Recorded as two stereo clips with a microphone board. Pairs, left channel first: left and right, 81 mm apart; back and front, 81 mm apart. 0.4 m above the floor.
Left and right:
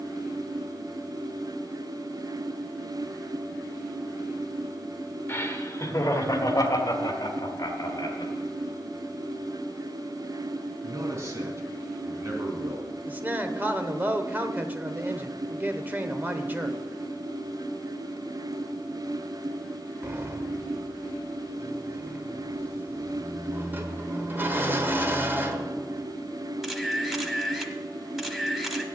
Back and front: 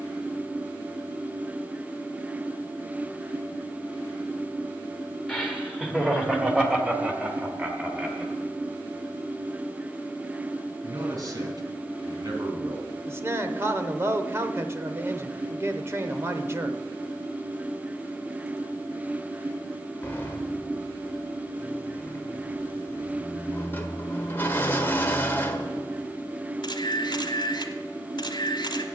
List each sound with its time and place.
5.3 s laughter: 95° left, 1.4 m; by 8.3 s 65° left, 3 m
10.8 s a man speaking: 40° right, 3 m
13.1 s a man speaking: 35° right, 0.9 m
20.0 s a sliding door: 135° right, 1.1 m
26.6 s a camera shutter: 175° right, 1.2 m